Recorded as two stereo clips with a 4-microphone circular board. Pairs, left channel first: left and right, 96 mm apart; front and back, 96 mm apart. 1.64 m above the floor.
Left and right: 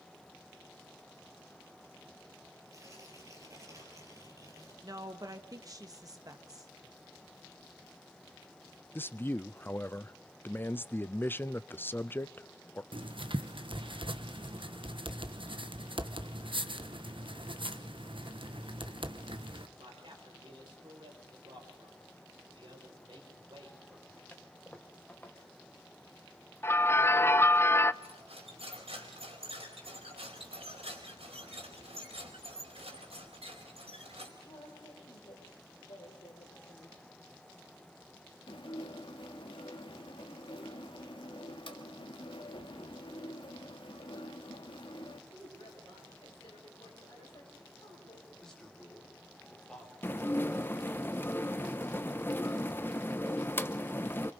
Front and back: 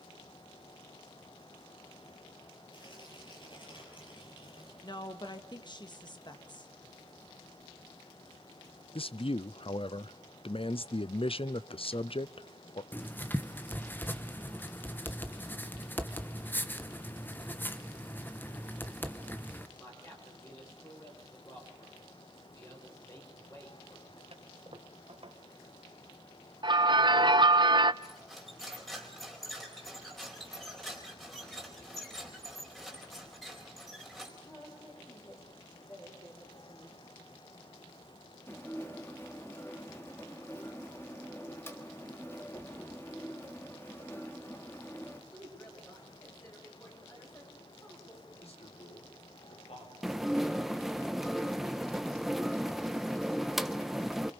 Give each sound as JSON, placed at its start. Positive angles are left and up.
{"t": 2.7, "sound": "tearing paper", "azimuth_deg": -35, "distance_m": 6.5}
{"t": 4.8, "sound": "a woman speaking", "azimuth_deg": -40, "distance_m": 1.7}
{"t": 8.9, "sound": "a man speaking", "azimuth_deg": 25, "distance_m": 0.6}
{"t": 12.9, "sound": "writing", "azimuth_deg": -70, "distance_m": 1.0}
{"t": 19.8, "sound": "a man speaking", "azimuth_deg": -55, "distance_m": 8.0}
{"t": 24.3, "sound": "a toilet flushing", "azimuth_deg": 165, "distance_m": 1.8}
{"t": 26.6, "sound": "a bell", "azimuth_deg": 155, "distance_m": 0.5}
{"t": 28.0, "sound": "cutlery clinking", "azimuth_deg": -85, "distance_m": 4.5}
{"t": 34.4, "sound": "a woman speaking", "azimuth_deg": 55, "distance_m": 5.0}
{"t": 38.5, "sound": "dishes clattering", "azimuth_deg": 65, "distance_m": 1.9}
{"t": 45.3, "sound": "a woman speaking", "azimuth_deg": 55, "distance_m": 10.0}
{"t": 48.4, "sound": "a man speaking", "azimuth_deg": 5, "distance_m": 5.0}
{"t": 50.0, "sound": "dishes clattering", "azimuth_deg": 95, "distance_m": 0.7}